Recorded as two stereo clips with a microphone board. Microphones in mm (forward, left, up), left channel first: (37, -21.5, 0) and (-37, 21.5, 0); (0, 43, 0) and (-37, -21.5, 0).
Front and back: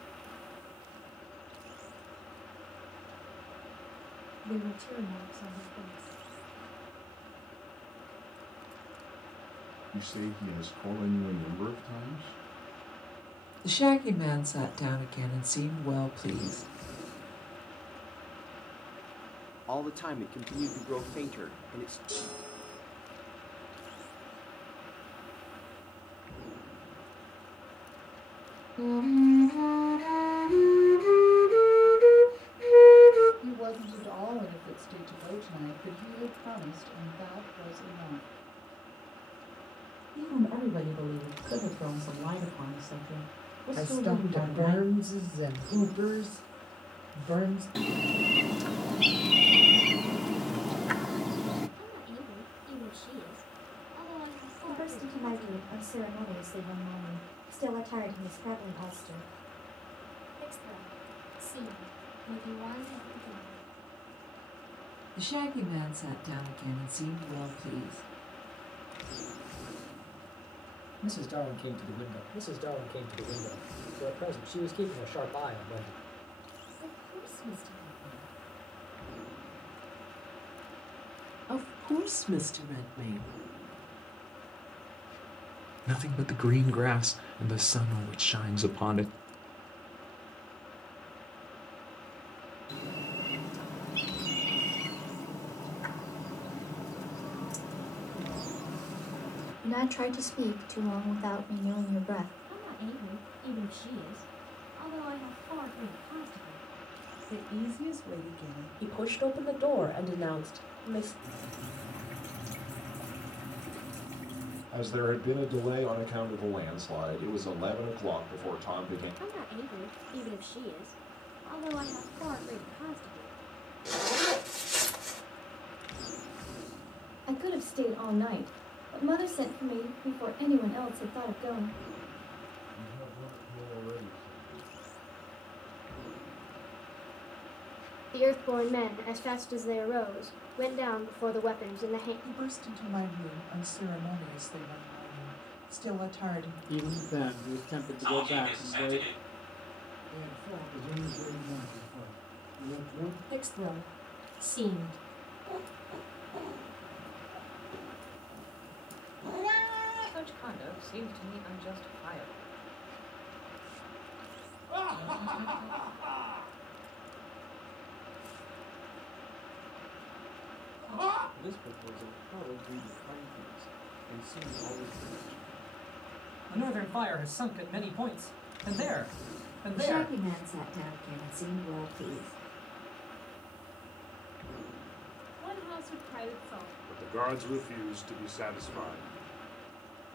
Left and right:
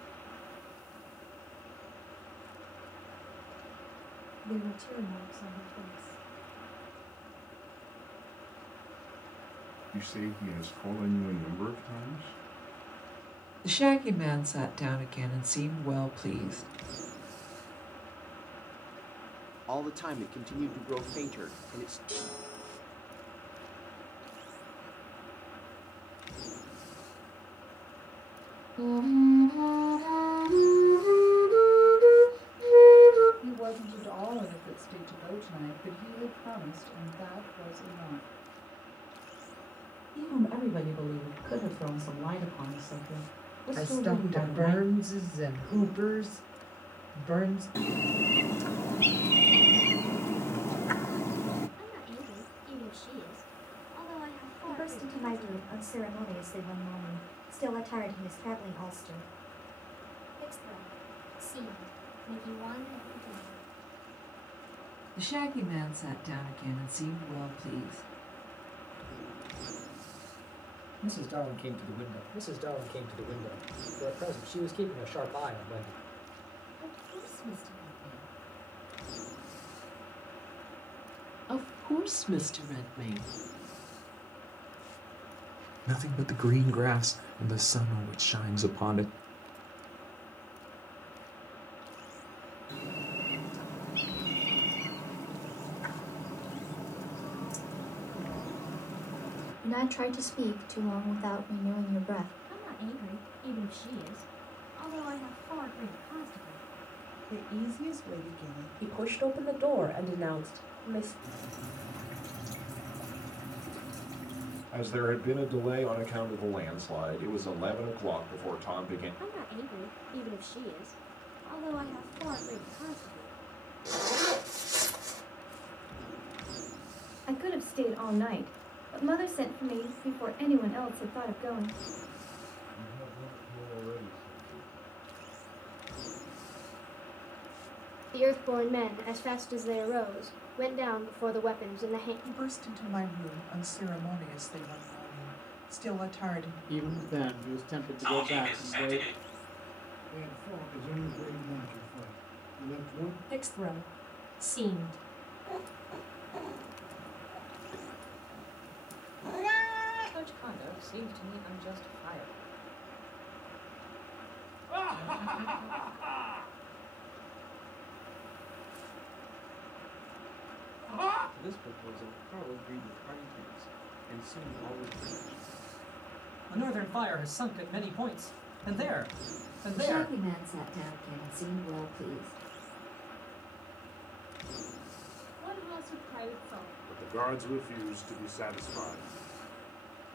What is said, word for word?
There were tear marks on her face. You say he has called on you a number of times? The shaggy man sat down again and seemed well pleased. All the time it continued to grow fainter, and it's... He wasn't at all in a fit state to go tonight, but he had promised, and that was enough. He whom everybody believed could have thrown some light upon the subject. I stumped at Burns's and Hooper's. Burns. I'm not evil, evil she is. Although I have I burst into my group unceremoniously one morning, still attired in his traveling ulster. Pittsburgh, see, would you want to begin? The shaggy man sat down again and seemed well pleased. Missus Darwin came to the window. Missus Darwin came to the window. For at present, she was keeping a sharp eye on Wendy. Of course, Mister Redmayne. Nothing but the green grass and the sun which shines upon it. Nat tried to speak too long without renewing her breath. I'm not angry, even if she is. Although I have far greater constable. The easiest way to get it. He pushed open the door and announced, Miss... As there had been a delay on account of the landslide, it was eleven o'clock before Tom began. I'm not angry, even if she is. Although I have far greater constable. I could have stayed all night. But Mother sent for me before anyone else had thought of going. The earthborn men, as fast as they arose, went down before the weapons in the hand. He burst into my room unceremoniously one morning, still attired. Even then, he was tempted to go back and wait. Hicksthrow seemed. Such conduct seems to me unjustifiable. This proposal probably breeds kindness, and soon always brings. The northern fire has sunk at many points, and there, and there. The shaggy man sat down again and seemed well pleased. One house of private salt. But the guards refused to be satisfied.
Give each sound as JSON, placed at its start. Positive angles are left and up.
{"t": 4.4, "sound": "a woman speaking", "azimuth_deg": -145, "distance_m": 1.7}
{"t": 9.9, "sound": "a man speaking", "azimuth_deg": 180, "distance_m": 4.5}
{"t": 13.6, "sound": "a woman speaking", "azimuth_deg": -45, "distance_m": 1.7}
{"t": 19.7, "sound": "a man speaking", "azimuth_deg": -70, "distance_m": 0.6}
{"t": 22.1, "sound": "a chime", "azimuth_deg": 170, "distance_m": 4.0}
{"t": 28.8, "sound": "a flute", "azimuth_deg": -120, "distance_m": 2.0}
{"t": 33.4, "sound": "a woman speaking", "azimuth_deg": -175, "distance_m": 3.5}
{"t": 40.1, "sound": "a woman speaking", "azimuth_deg": 140, "distance_m": 2.0}
{"t": 43.8, "sound": "a woman speaking", "azimuth_deg": 165, "distance_m": 6.0}
{"t": 47.8, "sound": "a bird", "azimuth_deg": 60, "distance_m": 0.5}
{"t": 51.8, "sound": "a woman speaking", "azimuth_deg": 150, "distance_m": 4.5}
{"t": 54.7, "sound": "a woman speaking", "azimuth_deg": 155, "distance_m": 2.0}
{"t": 60.4, "sound": "a woman speaking", "azimuth_deg": -155, "distance_m": 4.0}
{"t": 65.2, "sound": "a woman speaking", "azimuth_deg": 170, "distance_m": 4.5}
{"t": 71.0, "sound": "a man speaking", "azimuth_deg": -60, "distance_m": 2.5}
{"t": 72.3, "sound": "a man speaking", "azimuth_deg": -60, "distance_m": 1.7}
{"t": 76.8, "sound": "a woman speaking", "azimuth_deg": 160, "distance_m": 4.5}
{"t": 81.5, "sound": "a woman speaking", "azimuth_deg": 175, "distance_m": 1.0}
{"t": 85.9, "sound": "a man speaking", "azimuth_deg": -135, "distance_m": 0.9}
{"t": 92.7, "sound": "a bird", "azimuth_deg": 20, "distance_m": 1.5}
{"t": 99.6, "sound": "a woman speaking", "azimuth_deg": 20, "distance_m": 1.9}
{"t": 102.5, "sound": "a woman speaking", "azimuth_deg": 180, "distance_m": 4.5}
{"t": 107.3, "sound": "a woman speaking", "azimuth_deg": -155, "distance_m": 2.5}
{"t": 108.8, "sound": "a woman speaking", "azimuth_deg": -70, "distance_m": 3.0}
{"t": 111.2, "sound": "dripping", "azimuth_deg": -155, "distance_m": 3.5}
{"t": 114.7, "sound": "a man speaking", "azimuth_deg": 180, "distance_m": 3.0}
{"t": 119.2, "sound": "a woman speaking", "azimuth_deg": -155, "distance_m": 0.8}
{"t": 123.8, "sound": "a zipper", "azimuth_deg": -120, "distance_m": 2.0}
{"t": 127.3, "sound": "a woman speaking", "azimuth_deg": 170, "distance_m": 2.0}
{"t": 132.7, "sound": "a man speaking", "azimuth_deg": -150, "distance_m": 3.5}
{"t": 138.1, "sound": "a woman speaking", "azimuth_deg": -80, "distance_m": 2.0}
{"t": 142.2, "sound": "a woman speaking", "azimuth_deg": 150, "distance_m": 3.0}
{"t": 146.7, "sound": "a man speaking", "azimuth_deg": -60, "distance_m": 1.1}
{"t": 148.0, "sound": "whispering", "azimuth_deg": 145, "distance_m": 3.5}
{"t": 150.1, "sound": "a man speaking", "azimuth_deg": -170, "distance_m": 5.5}
{"t": 153.3, "sound": "a woman speaking", "azimuth_deg": 155, "distance_m": 4.5}
{"t": 155.5, "sound": "a cat meowing", "azimuth_deg": 145, "distance_m": 1.5}
{"t": 160.1, "sound": "a man speaking", "azimuth_deg": -105, "distance_m": 2.5}
{"t": 164.7, "sound": "laughter", "azimuth_deg": 170, "distance_m": 3.5}
{"t": 171.4, "sound": "a man speaking", "azimuth_deg": 160, "distance_m": 5.5}
{"t": 176.5, "sound": "a man speaking", "azimuth_deg": -150, "distance_m": 4.0}
{"t": 179.8, "sound": "a woman speaking", "azimuth_deg": -165, "distance_m": 1.4}
{"t": 185.4, "sound": "a woman speaking", "azimuth_deg": -120, "distance_m": 2.5}
{"t": 186.9, "sound": "a man speaking", "azimuth_deg": 70, "distance_m": 1.5}